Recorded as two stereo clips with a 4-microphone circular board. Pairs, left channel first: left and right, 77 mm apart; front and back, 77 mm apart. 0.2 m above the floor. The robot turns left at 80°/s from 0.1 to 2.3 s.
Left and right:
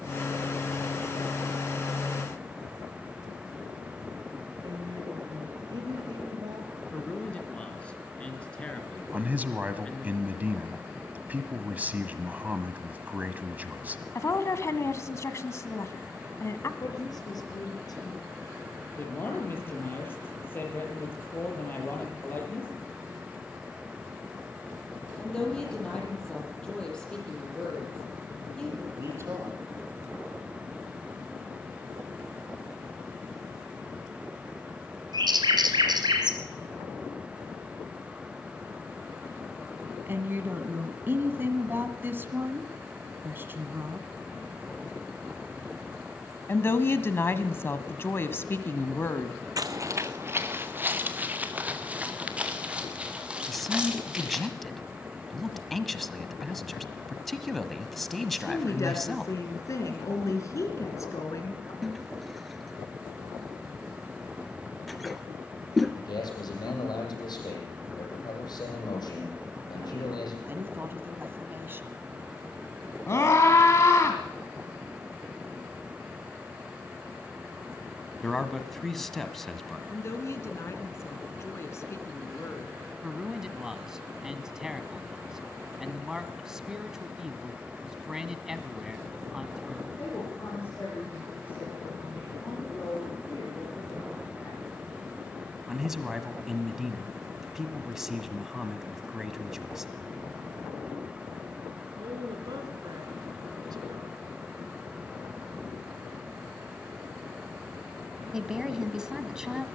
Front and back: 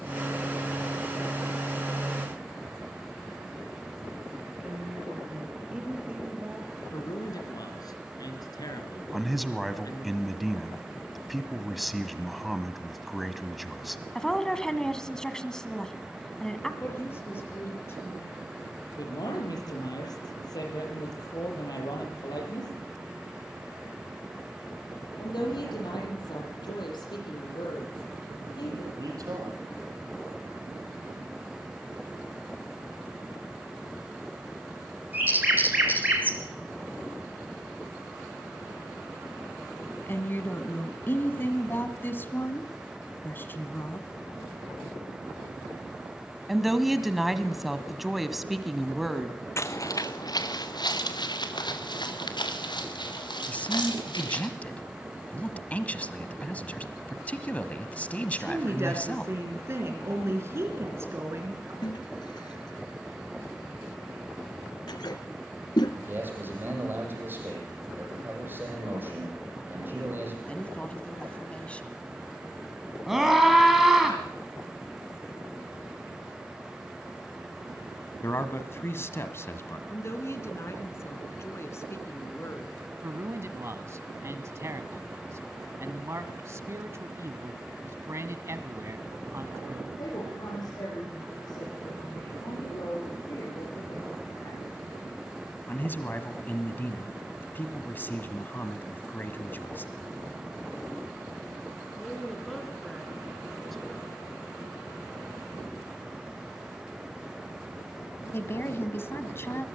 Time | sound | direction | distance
4.6 | a woman speaking | 105° right | 4 m
6.9 | a man speaking | 20° left | 3 m
9.1 | a man speaking | 90° right | 1.2 m
14.2 | a woman speaking | 75° left | 1.5 m
16.8 | a woman speaking | 60° left | 6 m
19.0 | a man speaking | 30° left | 6 m
25.2 | a woman speaking | 15° left | 7.5 m
28.9 | a man speaking | 145° right | 5.5 m
35.1 | a bird | 115° right | 2.5 m
40.1 | a woman speaking | 45° right | 1.4 m
46.5 | a woman speaking | 95° left | 1.2 m
49.6 | footsteps | 50° right | 0.7 m
53.5 | a man speaking | 5° left | 1.0 m
58.4 | a woman speaking | 130° left | 2.5 m
61.8 | a toilet flushing | straight ahead | 0.9 m
66.0 | a man speaking | 115° left | 7 m
70.5 | a woman speaking | 60° right | 1.5 m
73.1 | a scream | 95° left | 2.0 m
78.2 | a man speaking | 5° left | 1.3 m
79.9 | a woman speaking | 45° left | 2 m
83.0 | a man speaking | 165° right | 1.2 m
90.0 | a woman speaking | 30° left | 8 m
95.7 | a man speaking | 15° right | 1.1 m
102.0 | a woman speaking | 90° right | 2.5 m
108.3 | a woman speaking | 15° right | 1.1 m